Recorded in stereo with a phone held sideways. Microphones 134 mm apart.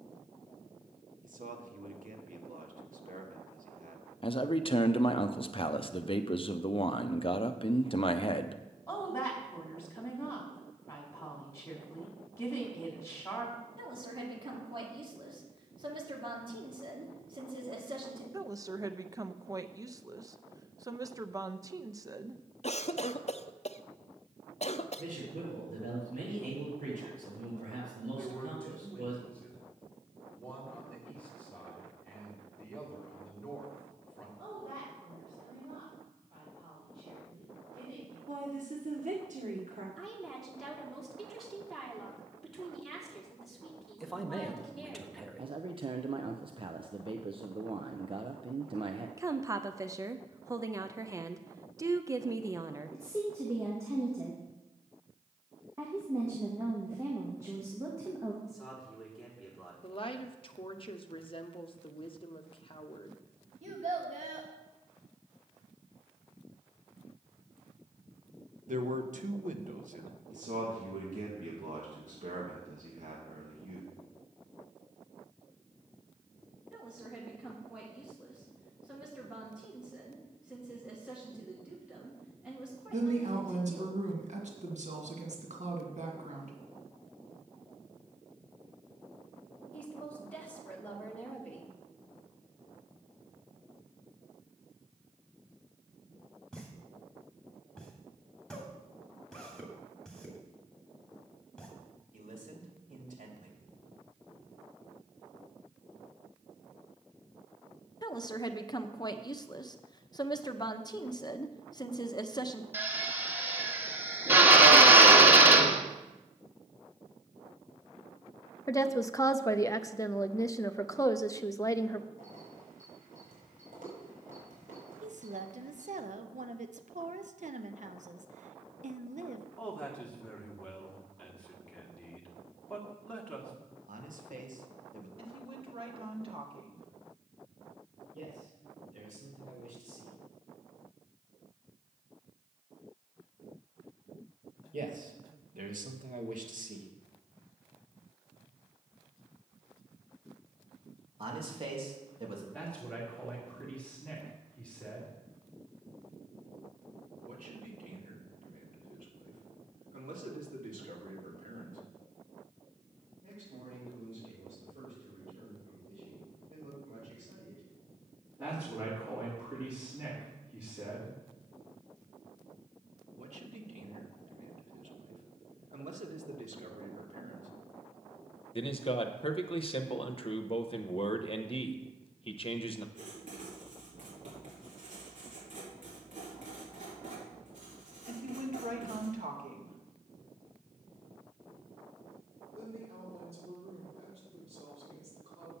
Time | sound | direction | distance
1.2 | a man speaking | 80° right | 1.4 m
4.2 | a man speaking | 40° left (ahead or behind) | 0.6 m
8.9 | a woman speaking | 20° left (ahead or behind) | 3 m
13.8 | a woman speaking | 35° right (ahead or behind) | 3 m
18.3 | a woman speaking | 25° right (ahead or behind) | 0.6 m
22.6 | a cough | 55° left (ahead or behind) | 0.5 m
25.0 | a man speaking | 85° right | 6 m
28.2 | a man speaking | 10° left (ahead or behind) | 4 m
34.4 | a woman speaking | 35° right (ahead or behind) | 4.5 m
38.3 | a woman speaking | 70° right (ahead or behind) | 1.5 m
40.0 | a woman speaking | centre (ahead or behind) | 4 m
44.0 | a man speaking | centre (ahead or behind) | 1.3 m
45.4 | a man speaking | 40° right (ahead or behind) | 0.6 m
49.2 | a woman speaking | 25° right (ahead or behind) | 0.5 m
52.9 | a woman speaking | 20° right (ahead or behind) | 1.7 m
58.4 | a man speaking | centre (ahead or behind) | 4 m
59.8 | a woman speaking | 40° left (ahead or behind) | 0.9 m
63.6 | a child speaking | 60° right (ahead or behind) | 1.3 m
68.7 | a man speaking | 70° right (ahead or behind) | 1.1 m
70.3 | a man speaking | 65° right (ahead or behind) | 2.5 m
76.7 | a woman speaking | 5° right (ahead or behind) | 2 m
82.9 | a woman speaking | 60° right (ahead or behind) | 1.9 m
89.7 | a woman speaking | 10° left (ahead or behind) | 1.9 m
96.5 | a pop | 5° left (ahead or behind) | 2.5 m
102.1 | a man speaking | 80° right | 2.5 m
108.0 | a woman speaking | 30° left (ahead or behind) | 0.7 m
112.7 | a drill | 15° right (ahead or behind) | 1.2 m
118.7 | a woman speaking | 25° left (ahead or behind) | 0.6 m
122.2 | keys jangling | 85° right | 4.5 m
125.0 | a woman speaking | 65° right (ahead or behind) | 0.8 m
129.6 | a man speaking | 10° left (ahead or behind) | 1.9 m
133.9 | a man speaking | 75° right (ahead or behind) | 1.4 m
135.2 | a woman speaking | 40° right (ahead or behind) | 1.7 m
138.1 | a man speaking | 85° right | 4.5 m
144.7 | a man speaking | 75° right (ahead or behind) | 1.7 m
151.2 | a man speaking | 45° right (ahead or behind) | 2.5 m
152.5 | a man speaking | 10° left (ahead or behind) | 2.5 m
157.2 | a man speaking | 85° right | 2.5 m
163.2 | a man speaking | 55° right (ahead or behind) | 6 m
168.4 | a man speaking | 20° right (ahead or behind) | 4 m
173.2 | a man speaking | 60° right (ahead or behind) | 1.5 m
178.6 | a man speaking | 45° left (ahead or behind) | 0.9 m
182.9 | writing | 65° right (ahead or behind) | 4 m
188.1 | a woman speaking | 75° right (ahead or behind) | 2 m
192.5 | a woman speaking | 50° right (ahead or behind) | 5 m